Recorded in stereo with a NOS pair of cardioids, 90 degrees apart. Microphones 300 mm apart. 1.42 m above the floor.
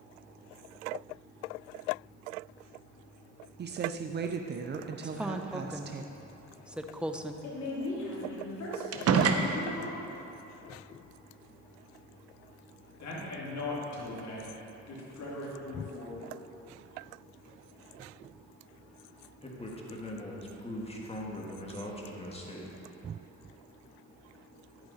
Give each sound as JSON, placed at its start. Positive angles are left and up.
{"t": 3.6, "sound": "a woman speaking", "azimuth_deg": -35, "distance_m": 0.6}
{"t": 5.0, "sound": "a woman speaking", "azimuth_deg": -5, "distance_m": 0.7}
{"t": 7.4, "sound": "a woman speaking", "azimuth_deg": 70, "distance_m": 3.5}
{"t": 8.9, "sound": "a door slam", "azimuth_deg": -55, "distance_m": 0.8}
{"t": 13.0, "sound": "a man speaking", "azimuth_deg": 60, "distance_m": 3.0}
{"t": 19.4, "sound": "a man speaking", "azimuth_deg": 20, "distance_m": 1.9}